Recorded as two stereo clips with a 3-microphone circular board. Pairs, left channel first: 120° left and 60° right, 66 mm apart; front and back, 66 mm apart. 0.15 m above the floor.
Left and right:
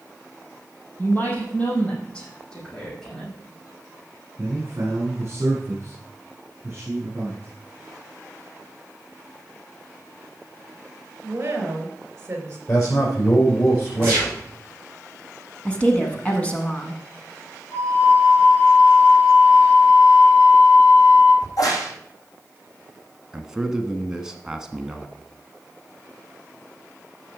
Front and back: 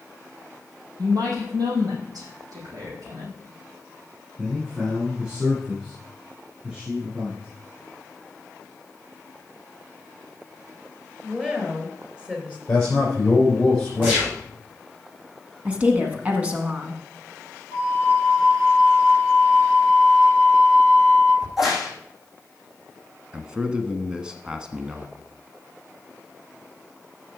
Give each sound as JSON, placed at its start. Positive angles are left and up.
{"t": 1.0, "sound": "a woman speaking", "azimuth_deg": 180, "distance_m": 4.5}
{"t": 4.4, "sound": "a man speaking", "azimuth_deg": -110, "distance_m": 7.0}
{"t": 11.2, "sound": "a woman speaking", "azimuth_deg": -110, "distance_m": 3.0}
{"t": 12.7, "sound": "a man speaking", "azimuth_deg": 75, "distance_m": 5.0}
{"t": 14.0, "sound": "a gunshot", "azimuth_deg": -120, "distance_m": 8.5}
{"t": 15.7, "sound": "a woman speaking", "azimuth_deg": 150, "distance_m": 1.7}
{"t": 17.7, "sound": "a flute", "azimuth_deg": 170, "distance_m": 4.5}
{"t": 21.4, "sound": "a crack", "azimuth_deg": 95, "distance_m": 3.0}
{"t": 23.3, "sound": "a man speaking", "azimuth_deg": -125, "distance_m": 1.1}